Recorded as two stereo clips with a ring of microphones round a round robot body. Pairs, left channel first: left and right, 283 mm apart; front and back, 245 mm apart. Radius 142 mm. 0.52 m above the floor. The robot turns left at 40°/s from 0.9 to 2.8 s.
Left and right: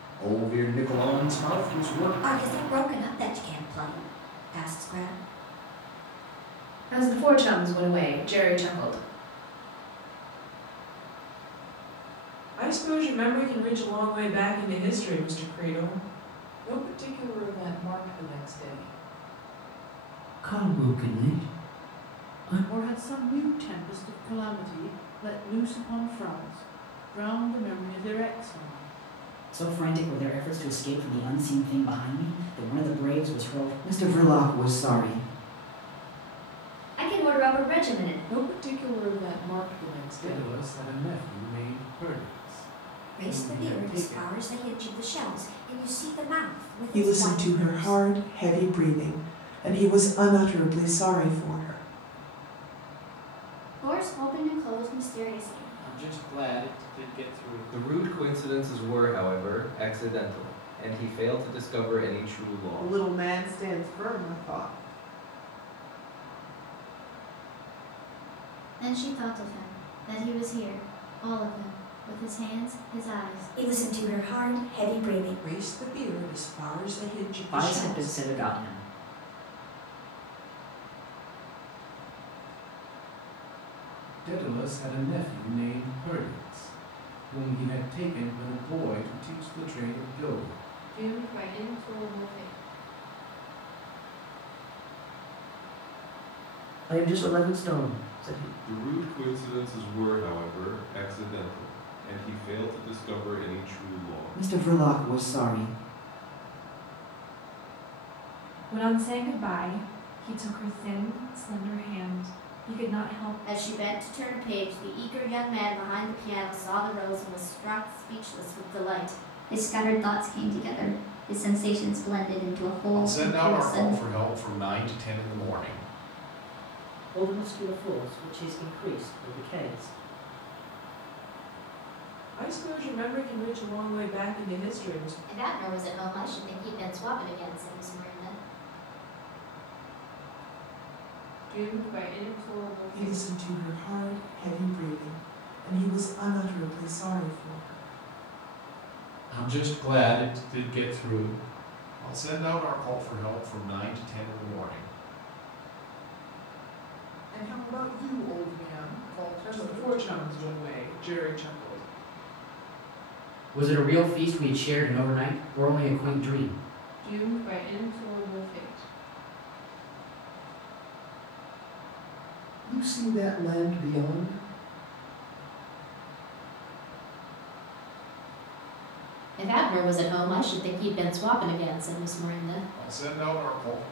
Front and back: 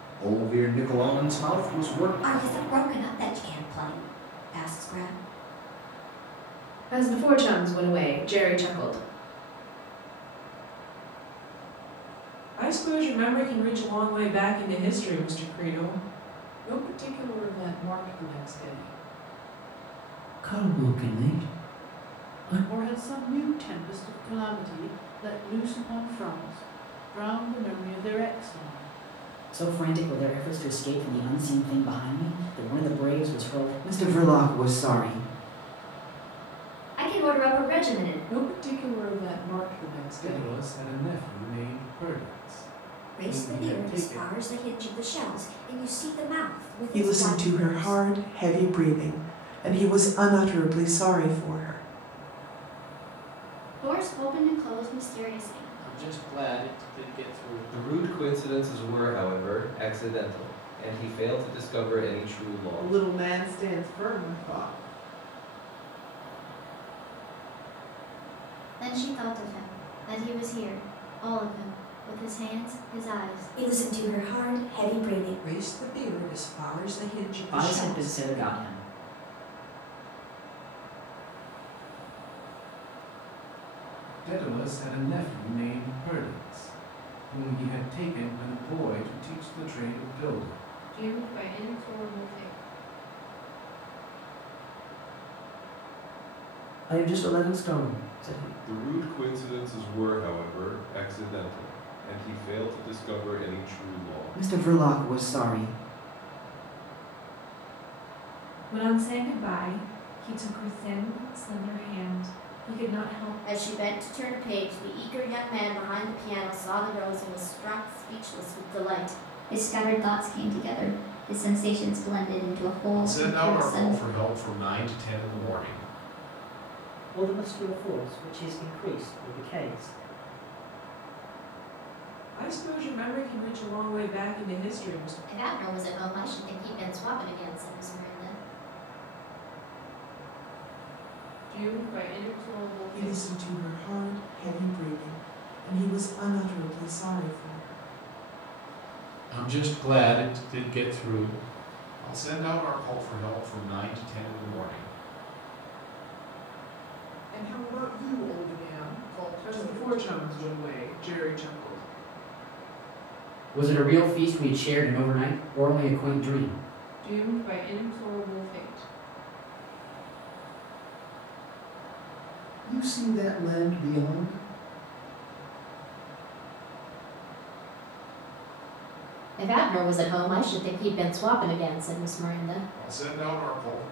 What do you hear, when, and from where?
0.2 s a man speaking: 120° left, 0.7 m; by 2.1 s 70° left, 0.7 m
2.2 s a woman speaking: 20° right, 0.8 m; by 5.2 s 45° right, 0.8 m
6.9 s a woman speaking: 60° right, 1.1 m
12.6 s a woman speaking: 10° right, 1.8 m
16.6 s a woman speaking: 25° left, 1.7 m
20.4 s a man speaking: 155° left, 0.8 m
22.7 s a woman speaking: 95° left, 0.8 m
29.5 s a man speaking: 50° left, 0.8 m
33.8 s a man speaking: 70° left, 0.8 m
37.0 s a woman speaking: 25° left, 1.7 m
38.3 s a woman speaking: 90° right, 0.9 m
40.2 s a man speaking: 150° left, 0.8 m
43.2 s a woman speaking: 70° right, 1.1 m
46.9 s a woman speaking: 95° left, 0.6 m
53.8 s a woman speaking: 160° left, 0.7 m
55.8 s a man speaking: 120° left, 0.8 m
57.7 s a man speaking: 20° right, 1.0 m
62.8 s a woman speaking: 155° right, 0.7 m
68.8 s a woman speaking: 75° left, 1.0 m
73.6 s a woman speaking: 25° left, 1.5 m
75.4 s a woman speaking: 10° right, 0.8 m
77.5 s a man speaking: straight behind, 0.7 m
84.2 s a man speaking: 25° right, 1.8 m
90.9 s a woman speaking: 25° right, 1.7 m
96.9 s a man speaking: 5° right, 1.1 m
98.7 s a man speaking: 55° left, 0.8 m
104.3 s a man speaking: 80° left, 0.7 m
108.7 s a woman speaking: 10° right, 0.7 m
113.5 s a woman speaking: 60° left, 0.7 m
119.5 s a woman speaking: straight behind, 1.4 m
122.9 s a man speaking: 20° left, 1.5 m
127.1 s a man speaking: 80° right, 0.7 m
132.4 s a woman speaking: 15° left, 1.0 m
135.3 s a woman speaking: 30° left, 1.5 m
141.5 s a woman speaking: 120° right, 1.2 m
142.9 s a woman speaking: 65° right, 1.1 m
149.3 s a man speaking: 130° left, 1.0 m
152.0 s a man speaking: 115° right, 1.2 m
157.3 s a woman speaking: 20° left, 1.1 m
159.4 s a woman speaking: 40° left, 0.9 m
163.5 s a man speaking: 135° right, 1.3 m
167.0 s a woman speaking: 130° left, 1.3 m
172.7 s a man speaking: 35° left, 1.6 m
179.4 s a woman speaking: 115° right, 0.6 m
182.8 s a man speaking: 75° left, 1.0 m